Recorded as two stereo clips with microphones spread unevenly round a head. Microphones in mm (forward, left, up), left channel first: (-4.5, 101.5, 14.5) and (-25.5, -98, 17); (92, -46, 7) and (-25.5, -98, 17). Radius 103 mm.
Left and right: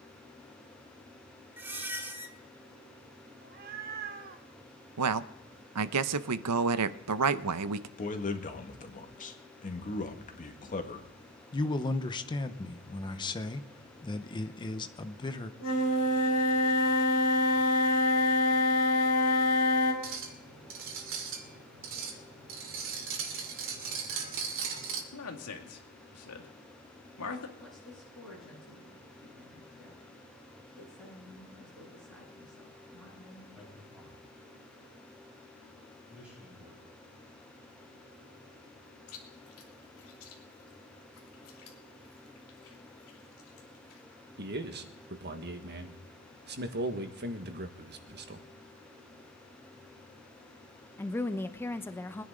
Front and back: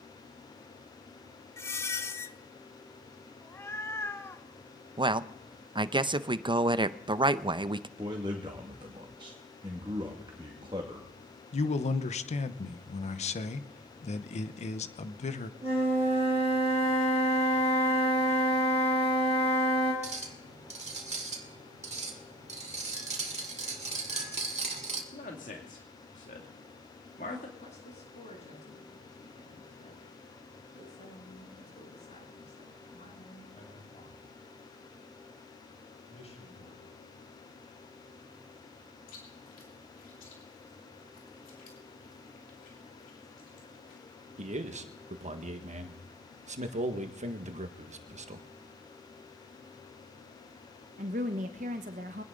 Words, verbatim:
Well, I guess if we go at it the right way, we... The boy lived on with the monks and grew up to be clever. You will understand me when I say that it is a bitter... Nonsense, I said. Martha, what's this for? He is, replied the ape man. Smith Oldwait fingered the grip of his pistol. And ruin the appearance of their home.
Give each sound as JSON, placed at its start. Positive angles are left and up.
{"t": 1.6, "sound": "a squeak", "azimuth_deg": -30, "distance_m": 0.6}
{"t": 3.4, "sound": "a cat meowing", "azimuth_deg": -50, "distance_m": 1.1}
{"t": 5.0, "sound": "a man speaking", "azimuth_deg": -100, "distance_m": 0.7}
{"t": 8.0, "sound": "a man speaking", "azimuth_deg": 135, "distance_m": 1.9}
{"t": 11.5, "sound": "a man speaking", "azimuth_deg": 20, "distance_m": 0.9}
{"t": 15.6, "sound": "a flute", "azimuth_deg": 85, "distance_m": 4.0}
{"t": 20.0, "sound": "a clink", "azimuth_deg": -120, "distance_m": 2.5}
{"t": 25.1, "sound": "a man speaking", "azimuth_deg": 70, "distance_m": 2.0}
{"t": 27.6, "sound": "a woman speaking", "azimuth_deg": -5, "distance_m": 9.5}
{"t": 33.5, "sound": "a man speaking", "azimuth_deg": -10, "distance_m": 8.5}
{"t": 39.1, "sound": "chewing", "azimuth_deg": 60, "distance_m": 2.5}
{"t": 44.4, "sound": "a man speaking", "azimuth_deg": -130, "distance_m": 1.6}
{"t": 51.0, "sound": "a woman speaking", "azimuth_deg": 160, "distance_m": 1.0}